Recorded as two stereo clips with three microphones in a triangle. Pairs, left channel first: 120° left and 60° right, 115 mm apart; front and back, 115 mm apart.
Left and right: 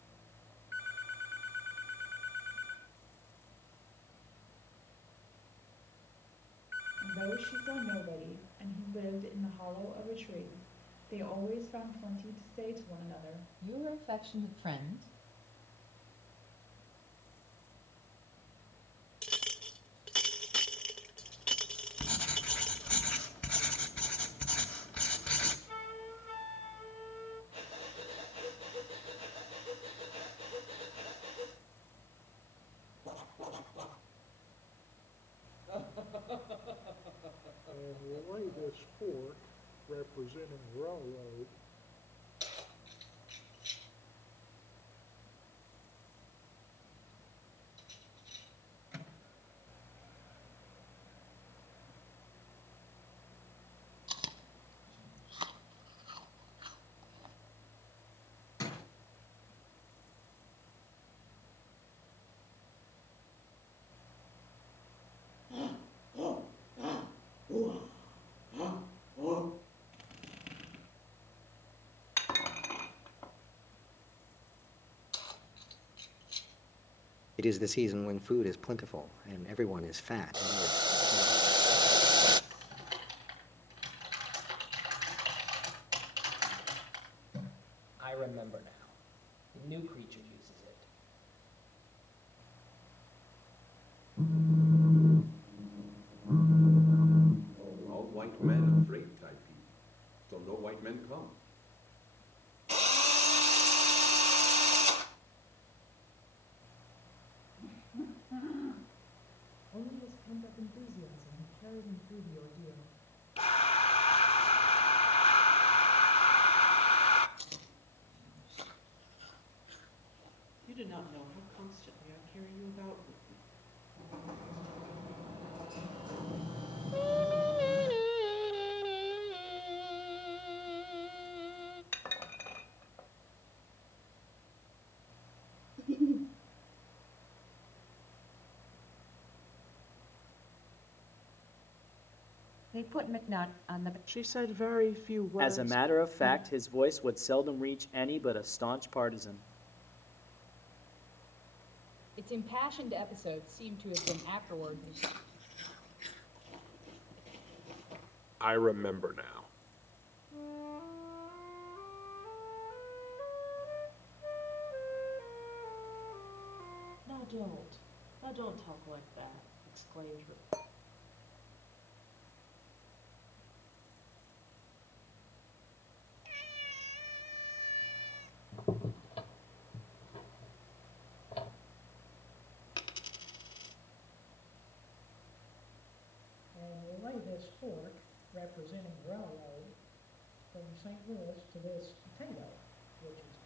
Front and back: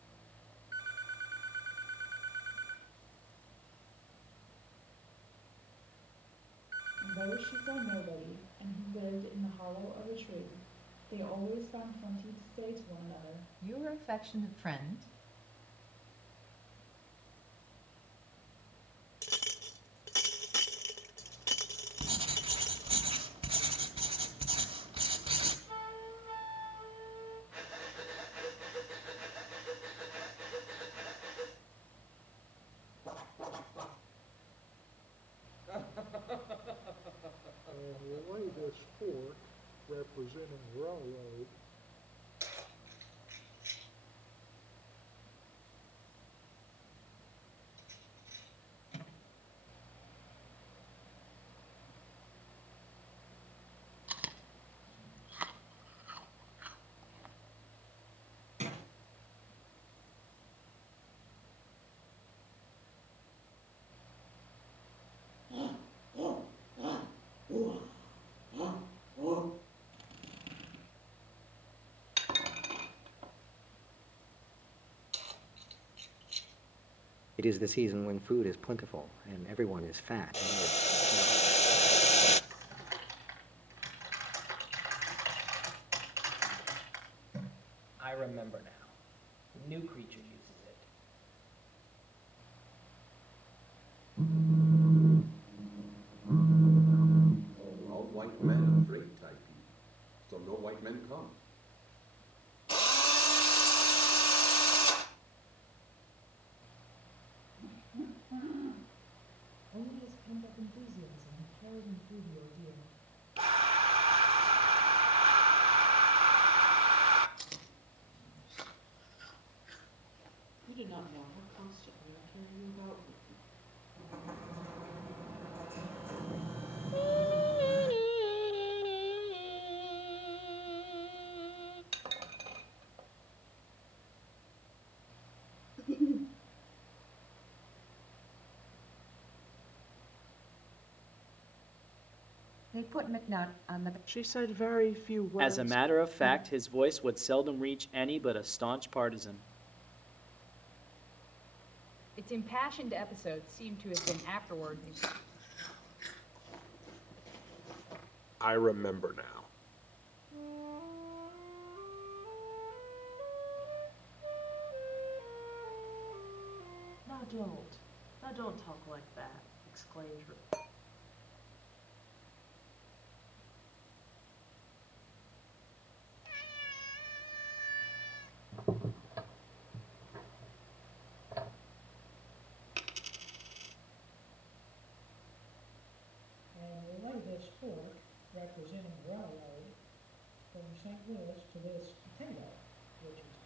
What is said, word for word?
And though she saw nobody, and he lived in the hollow of a tree, they always found plenty to say to one another. Your affectionate friend, And we'll lay this fork representing railroad It is the season when food is plentiful and everyone is fat. I remember now. The new creature uses it. All white men afraid Taipei, so no white men come. Only his pent-up enthusiasm carried him through the ordeal. You do not know how constantly I carry you about with me. They put McNutt on the... She said very few words. As a matter of fact, his voice would seldom reach any but a staunch partisan. Its impassioned episodes seem to have been afterwards. I remember now. Now don't. Now don't talk like that, exclaimed her. And we'll lay this fork, representing railroad, from Saint Louis to this potato, which is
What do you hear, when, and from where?
0.7 s a phone ringing: 125° right, 4 m
7.0 s a woman speaking: 140° right, 9.5 m
13.6 s a woman speaking: 95° right, 2.0 m
19.2 s a clink: 45° left, 0.8 m
22.0 s writing: 160° right, 3 m
25.7 s a flute: 150° right, 2.5 m
27.5 s breathing: 95° right, 9.5 m
33.0 s a zipper: 75° right, 6 m
35.7 s laughter: 95° right, 7.5 m
37.7 s a man speaking: 170° left, 1.4 m
42.4 s keys jangling: 110° right, 5 m
48.9 s a microwave: 5° left, 5 m
54.1 s chewing: 105° right, 1.0 m
58.6 s a door slam: 175° right, 5.5 m
65.5 s a shout: 140° right, 9 m
69.9 s a squeak: 140° right, 7.5 m
72.2 s dishes clattering: 170° right, 2 m
75.1 s keys jangling: 175° left, 3 m
77.4 s a man speaking: 145° right, 0.8 m
80.3 s boiling: 10° right, 0.6 m
82.5 s typing on a keyboard: 115° right, 7.5 m
88.0 s a man speaking: 110° right, 2.5 m
94.2 s a phone buzzing: 120° right, 0.8 m
97.8 s a man speaking: 120° right, 8 m
102.7 s a drill: 40° right, 7 m
107.6 s laughter: 150° right, 8.5 m
109.7 s a woman speaking: 170° right, 4 m
113.4 s breathing: 150° left, 1.0 m
117.4 s chewing: 85° right, 8 m
120.7 s a woman speaking: 135° right, 8.5 m
124.0 s an explosion: 110° right, 5 m
126.9 s singing: 30° left, 0.7 m
131.9 s dishes clattering: 170° right, 1.2 m
135.8 s a giggle: 70° right, 3.5 m
142.7 s a woman speaking: 120° right, 2.5 m
144.1 s a woman speaking: 40° right, 1.0 m
145.4 s a man speaking: 105° left, 0.8 m
152.2 s a woman speaking: 75° right, 2.0 m
153.9 s chewing: 60° right, 5.5 m
158.4 s a man speaking: 5° right, 1.0 m
160.3 s a flute: 165° right, 2 m
167.1 s a woman speaking: 65° right, 4.5 m
170.5 s a clink: 95° right, 0.6 m
176.2 s a cat meowing: 45° right, 0.9 m
178.5 s a crack: 125° left, 1.1 m
182.8 s a dropped coin: 170° left, 1.1 m
186.5 s a man speaking: 170° right, 5.5 m